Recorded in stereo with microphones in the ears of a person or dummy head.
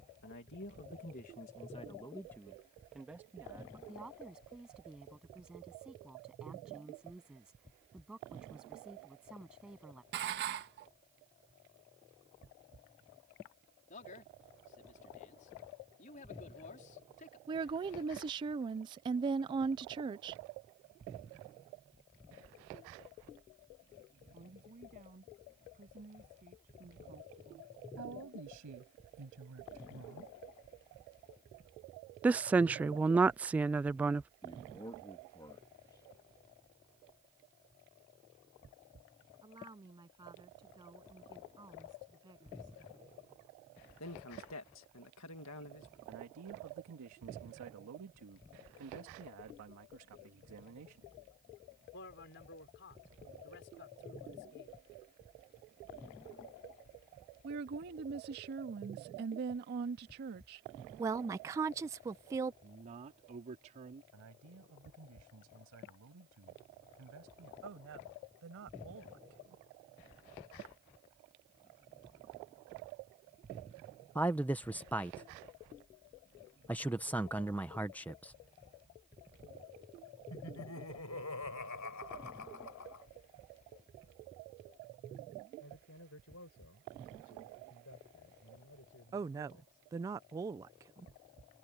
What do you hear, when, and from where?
0.2 s a man speaking: 65° left (ahead or behind); by 3.8 s 15° right (ahead or behind)
3.9 s a woman speaking: centre (ahead or behind)
10.1 s dishes clattering: 55° right (ahead or behind)
13.9 s a man speaking: 40° left (ahead or behind)
17.5 s a woman speaking: 25° right (ahead or behind)
24.3 s a woman speaking: 35° right (ahead or behind)
28.0 s a woman speaking: 75° right (ahead or behind)
32.2 s a woman speaking: 10° right (ahead or behind)
34.4 s a man speaking: 20° left (ahead or behind)
39.4 s a woman speaking: 15° right (ahead or behind)
44.0 s a man speaking: 80° left
46.1 s a man speaking: 70° right (ahead or behind)
51.9 s a man speaking: 60° left (ahead or behind)
57.4 s a woman speaking: 55° right (ahead or behind)
61.0 s a woman speaking: 15° right (ahead or behind)
62.6 s a man speaking: 40° right (ahead or behind)
64.1 s a man speaking: 75° right (ahead or behind)
67.6 s a woman speaking: 75° right (ahead or behind)
74.2 s a man speaking: 10° left (ahead or behind)
80.3 s laughter: 80° left
85.6 s a man speaking: 70° left (ahead or behind)
89.1 s a woman speaking: 20° right (ahead or behind)